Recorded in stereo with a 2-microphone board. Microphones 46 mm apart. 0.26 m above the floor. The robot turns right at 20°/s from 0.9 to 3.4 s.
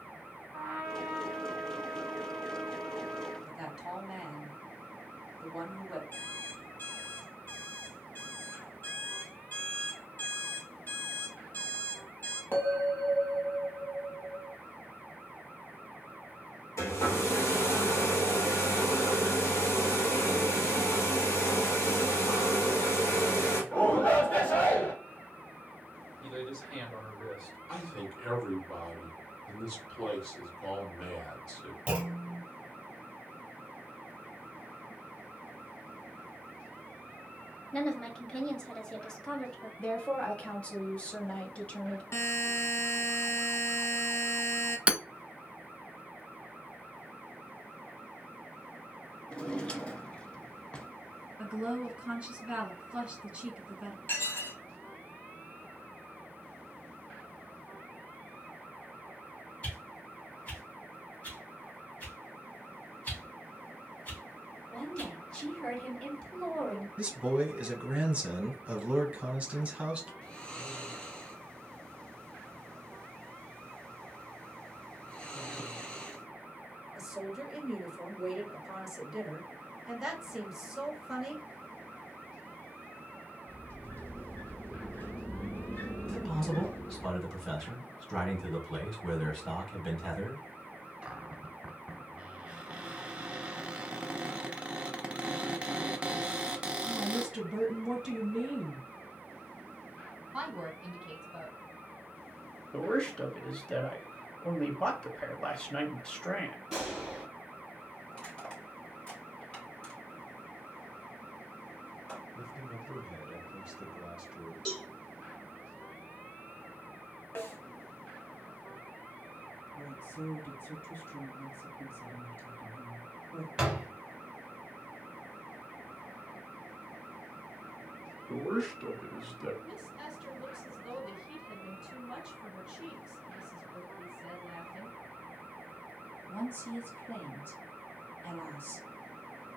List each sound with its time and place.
0.5 s a trumpet: 40° right, 2 m; by 3.4 s 10° left, 2 m
3.5 s a woman speaking: 5° right (ahead or behind), 2 m
6.1 s an alarm clock: 40° left (ahead or behind), 1.8 m
12.5 s a bell: 45° left (ahead or behind), 1.5 m
16.8 s a hair dryer: 80° left, 1.5 m
23.7 s a shout: 30° left (ahead or behind), 1.6 m
26.2 s a man speaking: 5° left (ahead or behind), 3 m
27.7 s a man speaking: 10° left (ahead or behind), 3 m
31.9 s a clunk: 25° right (ahead or behind), 1.1 m
37.7 s a woman speaking: 15° left (ahead or behind), 1.0 m
39.8 s a woman speaking: 25° left (ahead or behind), 1.3 m
42.1 s a buzzer: 65° left (ahead or behind), 0.6 m
44.9 s hammering: 25° right (ahead or behind), 0.5 m
49.3 s a drawer: 20° left (ahead or behind), 0.7 m
51.4 s a woman speaking: 25° right (ahead or behind), 1.4 m
54.1 s dishes clattering: 50° left (ahead or behind), 0.9 m
59.6 s a whoosh: 30° left (ahead or behind), 2 m
64.7 s a woman speaking: 20° left (ahead or behind), 1.6 m
67.0 s a man speaking: 25° right (ahead or behind), 1.2 m
70.2 s snoring: 20° left (ahead or behind), 0.8 m
77.0 s a woman speaking: 10° right (ahead or behind), 1.1 m
83.5 s a sliding door: 40° left (ahead or behind), 1.4 m
86.1 s a man speaking: 10° left (ahead or behind), 1.6 m
91.0 s a cupboard door: 25° right (ahead or behind), 0.6 m
96.8 s a woman speaking: 5° right (ahead or behind), 2.5 m
100.3 s a woman speaking: 15° right (ahead or behind), 1.5 m
102.7 s a man speaking: 20° left (ahead or behind), 1.0 m
106.7 s a gunshot: 5° right (ahead or behind), 3 m
108.1 s crushing: 20° left (ahead or behind), 2.5 m
112.3 s a man speaking: 15° right (ahead or behind), 2.5 m
114.7 s a cowbell: 5° left (ahead or behind), 2.5 m
117.3 s a snare drum: 50° left (ahead or behind), 1.0 m
119.7 s a woman speaking: 40° left (ahead or behind), 1.8 m
123.6 s a door slam: 15° right (ahead or behind), 1.1 m
128.3 s a man speaking: centre (ahead or behind), 0.9 m
129.6 s a woman speaking: 15° right (ahead or behind), 1.8 m
136.3 s a woman speaking: 40° left (ahead or behind), 1.5 m